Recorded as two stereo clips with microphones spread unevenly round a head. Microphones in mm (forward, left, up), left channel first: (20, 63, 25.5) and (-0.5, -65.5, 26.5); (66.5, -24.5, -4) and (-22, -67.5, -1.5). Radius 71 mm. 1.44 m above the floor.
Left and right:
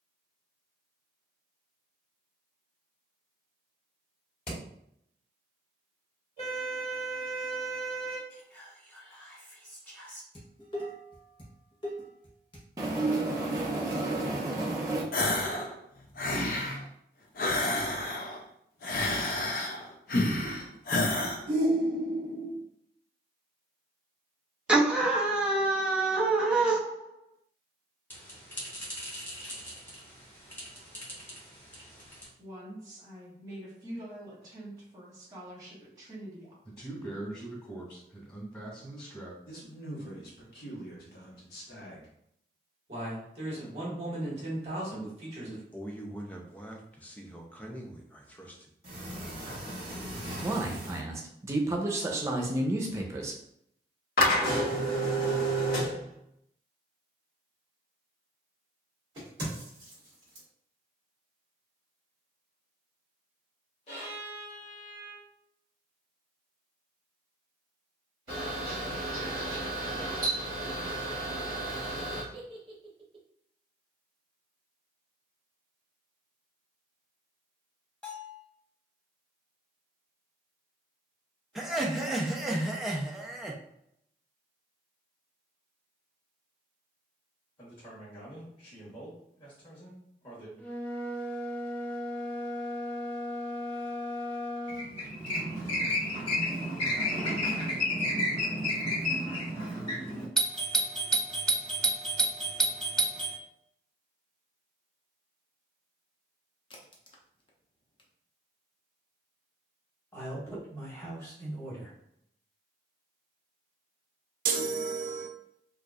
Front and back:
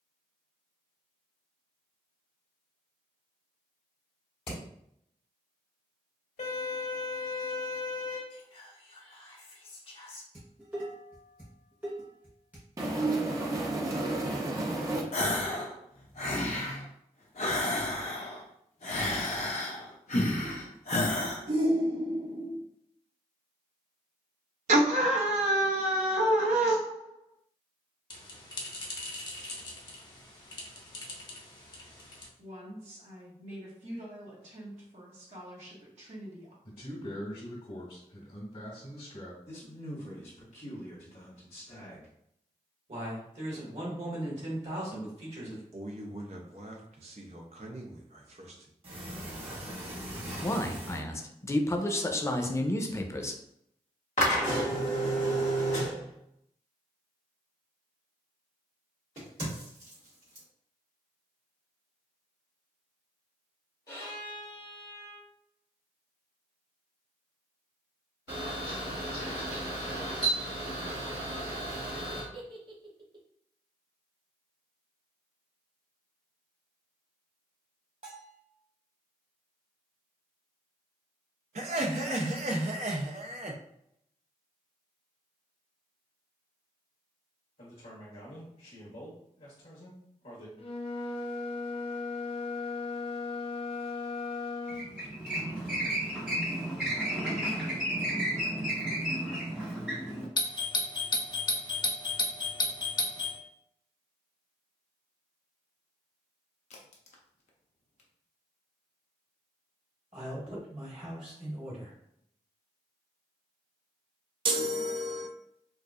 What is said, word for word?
Once, I made a futile attempt for a scholarship at Trinity. The two bearers of the corpse had unfastened the strap. This maneuver is peculiar to the hunted stag. Why, there isn't one woman in ten thousand with features of... Or you would have laughed to see how cunningly I thrust it. Why, I asked, do you publish such lies in your newspapers? And the Tarmangani, she and Bull? asked Tarzan. Are they... I'll put my house in order.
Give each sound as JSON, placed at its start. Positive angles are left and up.
{"t": 4.5, "sound": "hammering", "azimuth_deg": 45, "distance_m": 2.0}
{"t": 6.4, "sound": "a violin", "azimuth_deg": 35, "distance_m": 1.7}
{"t": 8.3, "sound": "whispering", "azimuth_deg": 5, "distance_m": 1.3}
{"t": 10.3, "sound": "dishes clattering", "azimuth_deg": 135, "distance_m": 0.9}
{"t": 12.8, "sound": "dishes clattering", "azimuth_deg": -150, "distance_m": 0.6}
{"t": 15.1, "sound": "a gasp", "azimuth_deg": 60, "distance_m": 0.6}
{"t": 21.5, "sound": "a shout", "azimuth_deg": -125, "distance_m": 1.8}
{"t": 24.7, "sound": "a scream", "azimuth_deg": 180, "distance_m": 0.8}
{"t": 28.1, "sound": "a bell", "azimuth_deg": 10, "distance_m": 0.9}
{"t": 32.4, "sound": "a woman speaking", "azimuth_deg": -165, "distance_m": 1.5}
{"t": 36.6, "sound": "a man speaking", "azimuth_deg": 25, "distance_m": 1.8}
{"t": 39.5, "sound": "a man speaking", "azimuth_deg": 75, "distance_m": 1.4}
{"t": 42.9, "sound": "a man speaking", "azimuth_deg": -145, "distance_m": 1.7}
{"t": 45.7, "sound": "a man speaking", "azimuth_deg": 160, "distance_m": 0.5}
{"t": 48.8, "sound": "a sliding door", "azimuth_deg": -150, "distance_m": 1.2}
{"t": 50.4, "sound": "a man speaking", "azimuth_deg": -35, "distance_m": 0.6}
{"t": 54.2, "sound": "a drill", "azimuth_deg": 75, "distance_m": 1.4}
{"t": 59.2, "sound": "a crack", "azimuth_deg": -160, "distance_m": 1.9}
{"t": 63.9, "sound": "a violin", "azimuth_deg": 65, "distance_m": 1.4}
{"t": 68.3, "sound": "a camera shutter", "azimuth_deg": -165, "distance_m": 2.0}
{"t": 72.3, "sound": "a giggle", "azimuth_deg": -145, "distance_m": 0.6}
{"t": 78.0, "sound": "a bell", "azimuth_deg": 165, "distance_m": 0.8}
{"t": 81.5, "sound": "laughter", "azimuth_deg": 175, "distance_m": 0.6}
{"t": 87.6, "sound": "a man speaking", "azimuth_deg": 25, "distance_m": 1.4}
{"t": 90.6, "sound": "a flute", "azimuth_deg": 0, "distance_m": 0.5}
{"t": 94.7, "sound": "a squeak", "azimuth_deg": 130, "distance_m": 1.7}
{"t": 100.4, "sound": "a doorbell", "azimuth_deg": -5, "distance_m": 0.6}
{"t": 106.7, "sound": "a crack", "azimuth_deg": 30, "distance_m": 0.8}
{"t": 110.1, "sound": "a man speaking", "azimuth_deg": 150, "distance_m": 1.4}
{"t": 114.5, "sound": "a chime", "azimuth_deg": -115, "distance_m": 0.6}